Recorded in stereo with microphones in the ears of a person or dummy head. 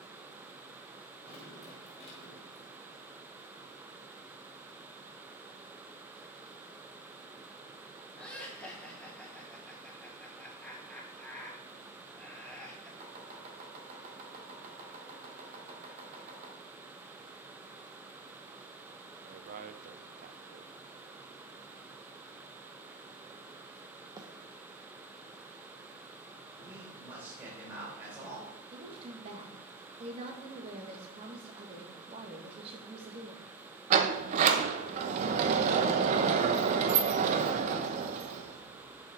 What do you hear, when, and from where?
1.2 s dripping: 35° left (ahead or behind), 3 m
8.1 s laughter: 5° left (ahead or behind), 2.5 m
13.0 s chopping: 45° right (ahead or behind), 1.9 m
19.2 s a man speaking: 50° right (ahead or behind), 0.7 m
24.2 s a bird: 25° right (ahead or behind), 0.8 m
26.6 s a man speaking: 20° right (ahead or behind), 4 m
28.7 s a woman speaking: 35° right (ahead or behind), 1.9 m
33.9 s a sliding door: 45° right (ahead or behind), 0.8 m